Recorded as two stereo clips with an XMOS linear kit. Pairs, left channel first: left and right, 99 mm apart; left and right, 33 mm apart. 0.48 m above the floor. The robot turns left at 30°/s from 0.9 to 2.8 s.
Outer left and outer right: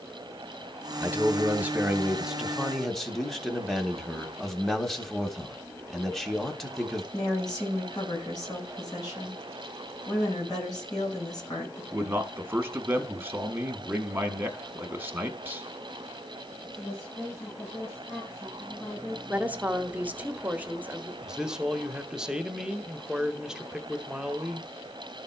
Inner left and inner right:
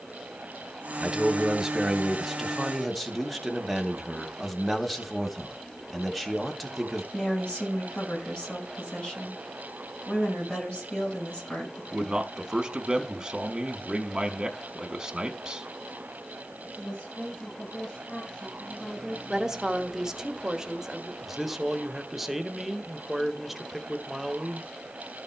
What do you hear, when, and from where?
1.0 s a man speaking: 130° right, 1.1 m; by 7.0 s 175° left, 1.1 m
7.1 s a woman speaking: 40° left (ahead or behind), 5.5 m
11.9 s a man speaking: 20° right (ahead or behind), 1.1 m
16.6 s a woman speaking: 35° left (ahead or behind), 5.5 m
19.3 s a woman speaking: 15° right (ahead or behind), 0.9 m
21.2 s a man speaking: 10° right (ahead or behind), 0.8 m